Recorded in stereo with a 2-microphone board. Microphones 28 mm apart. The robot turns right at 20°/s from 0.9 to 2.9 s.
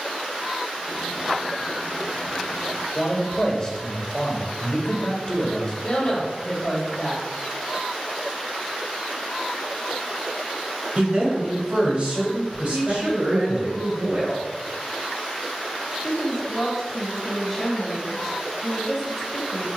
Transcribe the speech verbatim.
Got a place in the farm, and we could not do it. No, no, we're going to that. He then inferred certain prospective benefit. Well, students love to generate, and this is quickly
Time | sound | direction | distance
3.0 | a man speaking | 30° left (ahead or behind) | 1.3 m
5.8 | a woman speaking | 35° left (ahead or behind) | 1.7 m
10.9 | a man speaking | 50° right (ahead or behind) | 2.0 m
12.7 | a woman speaking | 50° right (ahead or behind) | 1.4 m
16.0 | a woman speaking | 10° left (ahead or behind) | 1.3 m